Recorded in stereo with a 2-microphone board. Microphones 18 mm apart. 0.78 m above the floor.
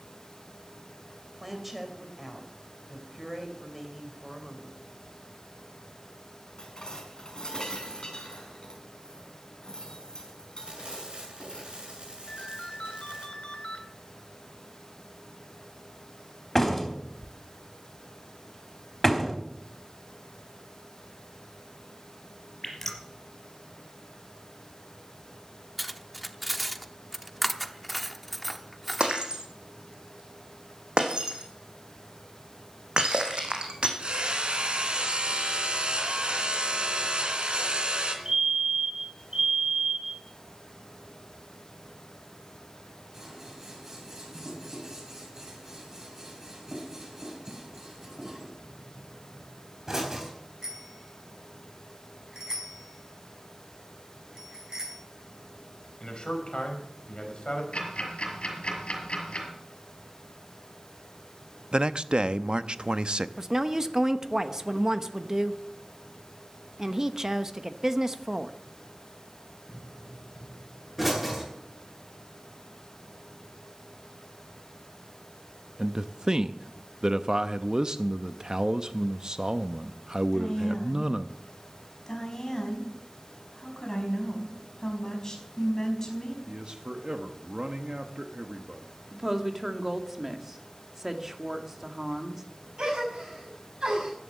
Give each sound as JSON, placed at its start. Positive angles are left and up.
{"t": 1.4, "sound": "a woman speaking", "side_deg": -5, "distance_m": 3.0}
{"t": 6.6, "sound": "dishes clattering", "side_deg": 45, "distance_m": 5.0}
{"t": 10.7, "sound": "frying", "side_deg": -70, "distance_m": 8.5}
{"t": 12.3, "sound": "a ringtone", "side_deg": 80, "distance_m": 2.0}
{"t": 16.6, "sound": "a door slam", "side_deg": 15, "distance_m": 3.5}
{"t": 22.6, "sound": "dripping", "side_deg": 10, "distance_m": 4.5}
{"t": 25.8, "sound": "cutlery clinking", "side_deg": 0, "distance_m": 0.9}
{"t": 29.0, "sound": "breaking glass", "side_deg": -70, "distance_m": 3.0}
{"t": 34.0, "sound": "hammering", "side_deg": -80, "distance_m": 2.5}
{"t": 38.2, "sound": "a fire alarm", "side_deg": -60, "distance_m": 6.0}
{"t": 43.1, "sound": "scissors", "side_deg": -30, "distance_m": 6.5}
{"t": 48.6, "sound": "a pop", "side_deg": -30, "distance_m": 4.5}
{"t": 50.6, "sound": "a bicycle bell", "side_deg": -35, "distance_m": 5.0}
{"t": 56.0, "sound": "a man speaking", "side_deg": 50, "distance_m": 4.5}
{"t": 57.7, "sound": "ticking", "side_deg": 75, "distance_m": 6.0}
{"t": 61.7, "sound": "a man speaking", "side_deg": -55, "distance_m": 0.7}
{"t": 63.4, "sound": "a woman speaking", "side_deg": -20, "distance_m": 0.9}
{"t": 69.7, "sound": "a pop", "side_deg": -10, "distance_m": 8.5}
{"t": 75.8, "sound": "a man speaking", "side_deg": -35, "distance_m": 0.6}
{"t": 80.3, "sound": "a woman speaking", "side_deg": 30, "distance_m": 5.5}
{"t": 86.5, "sound": "a man speaking", "side_deg": -45, "distance_m": 1.3}
{"t": 89.1, "sound": "a woman speaking", "side_deg": -20, "distance_m": 1.9}
{"t": 92.8, "sound": "a gasp", "side_deg": -60, "distance_m": 6.5}